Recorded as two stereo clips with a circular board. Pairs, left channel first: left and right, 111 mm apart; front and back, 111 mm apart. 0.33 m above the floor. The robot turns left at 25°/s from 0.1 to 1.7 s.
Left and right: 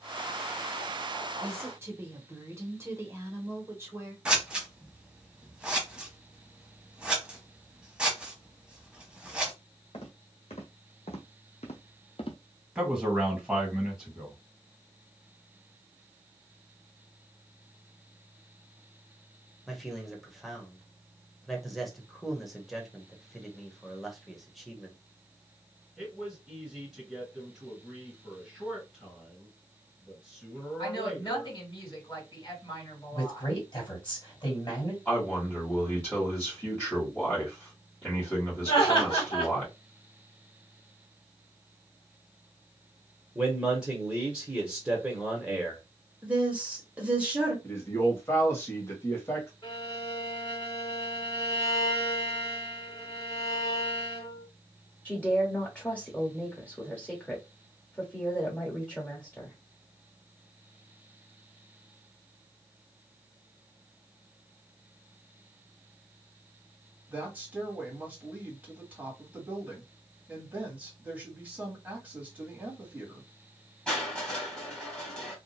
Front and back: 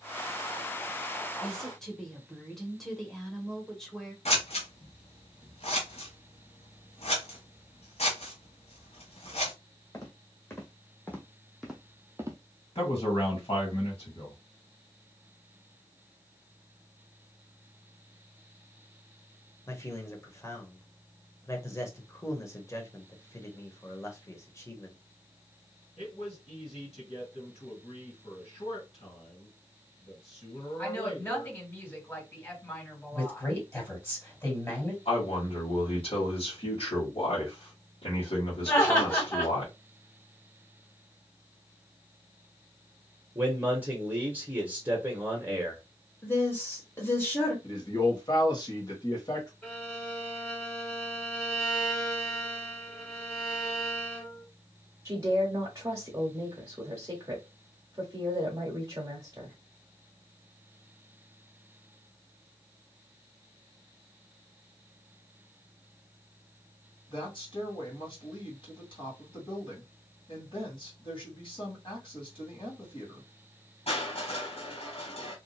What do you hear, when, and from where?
1.4 s a woman speaking: 75° right, 1.0 m; by 4.2 s 85° right, 1.0 m
4.2 s scissors: 10° right, 1.0 m
9.9 s footsteps: 60° left, 1.7 m; by 12.4 s 125° left, 0.7 m
12.8 s a man speaking: 5° right, 2 m
19.7 s a man speaking: straight ahead, 0.9 m
26.0 s a man speaking: 5° right, 2.5 m
30.8 s a woman speaking: 65° left, 2 m
33.1 s a man speaking: 60° left, 2 m
35.0 s a man speaking: 5° left, 1.7 m
38.7 s laughter: 65° left, 2 m
43.4 s a man speaking: 150° right, 0.9 m
46.2 s a woman speaking: 30° right, 1.5 m
47.6 s a man speaking: 35° left, 1.4 m
49.6 s a violin: 75° left, 2 m
55.0 s a woman speaking: 160° left, 1.0 m
67.1 s a woman speaking: 15° right, 2.0 m
73.9 s crushing: 5° left, 2 m